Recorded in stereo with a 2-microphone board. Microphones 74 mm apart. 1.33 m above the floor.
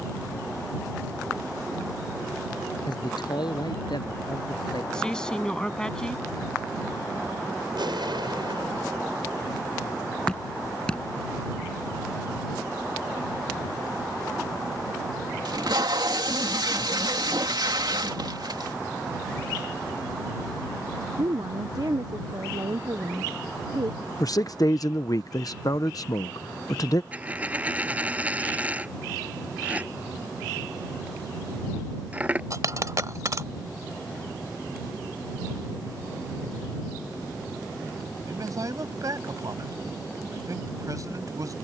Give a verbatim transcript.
Si, Senor Apache. For six days in the week, they spouted smoke, but today... As I look back upon it, I think the president was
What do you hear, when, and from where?
2.9 s a man speaking: 75° left (ahead or behind)
4.9 s a man speaking: 10° left (ahead or behind)
7.8 s an explosion: 85° right
10.3 s dripping: 10° left (ahead or behind)
15.4 s tape being pulled: 70° right (ahead or behind)
21.2 s a woman speaking: 60° right (ahead or behind)
24.2 s a man speaking: 55° left (ahead or behind)
27.1 s a dropped coin: 20° right (ahead or behind)
32.5 s a dropped coin: 45° right (ahead or behind)
38.3 s a man speaking: 50° right (ahead or behind)